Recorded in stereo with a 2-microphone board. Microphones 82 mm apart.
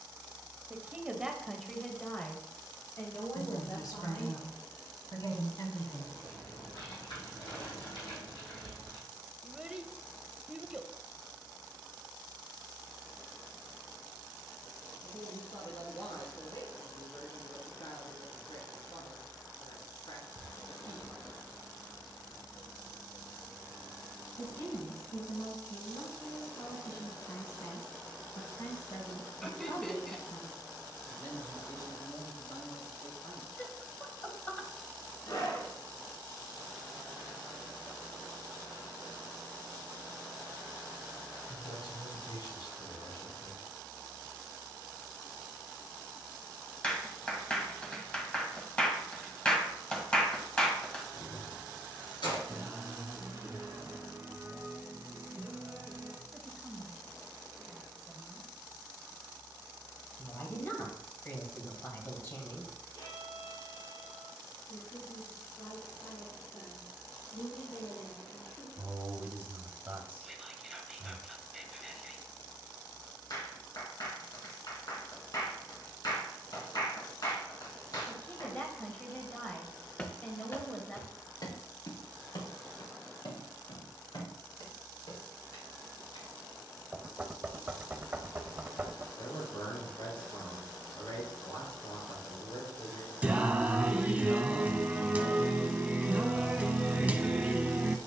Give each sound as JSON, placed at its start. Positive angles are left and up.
{"t": 0.7, "sound": "a woman speaking", "side_deg": -25, "distance_m": 1.0}
{"t": 3.4, "sound": "a woman speaking", "side_deg": 50, "distance_m": 2.0}
{"t": 6.1, "sound": "typing on a keyboard", "side_deg": 85, "distance_m": 3.5}
{"t": 9.4, "sound": "a child speaking", "side_deg": -10, "distance_m": 0.5}
{"t": 14.9, "sound": "a man speaking", "side_deg": 70, "distance_m": 3.0}
{"t": 20.3, "sound": "a bird", "side_deg": 65, "distance_m": 3.0}
{"t": 24.4, "sound": "a woman speaking", "side_deg": 50, "distance_m": 2.5}
{"t": 29.4, "sound": "laughter", "side_deg": 5, "distance_m": 1.1}
{"t": 31.1, "sound": "a man speaking", "side_deg": 55, "distance_m": 3.0}
{"t": 33.6, "sound": "laughter", "side_deg": 15, "distance_m": 1.4}
{"t": 35.3, "sound": "a scream", "side_deg": 50, "distance_m": 2.5}
{"t": 41.5, "sound": "a man speaking", "side_deg": 65, "distance_m": 3.5}
{"t": 46.8, "sound": "a clap", "side_deg": 15, "distance_m": 1.8}
{"t": 51.1, "sound": "keys jangling", "side_deg": 75, "distance_m": 4.0}
{"t": 52.5, "sound": "singing", "side_deg": -35, "distance_m": 2.0}
{"t": 56.3, "sound": "a woman speaking", "side_deg": 0, "distance_m": 1.2}
{"t": 60.2, "sound": "a woman speaking", "side_deg": 30, "distance_m": 1.6}
{"t": 62.9, "sound": "a violin", "side_deg": 60, "distance_m": 3.5}
{"t": 64.7, "sound": "a woman speaking", "side_deg": 50, "distance_m": 4.0}
{"t": 68.8, "sound": "a man speaking", "side_deg": -30, "distance_m": 1.2}
{"t": 70.2, "sound": "whispering", "side_deg": -5, "distance_m": 1.4}
{"t": 73.3, "sound": "a clap", "side_deg": 55, "distance_m": 3.0}
{"t": 78.1, "sound": "a woman speaking", "side_deg": 15, "distance_m": 1.4}
{"t": 80.0, "sound": "running footsteps", "side_deg": 15, "distance_m": 1.5}
{"t": 86.9, "sound": "knocking", "side_deg": -20, "distance_m": 0.6}
{"t": 89.2, "sound": "a man speaking", "side_deg": 65, "distance_m": 4.0}
{"t": 93.2, "sound": "singing", "side_deg": -20, "distance_m": 0.5}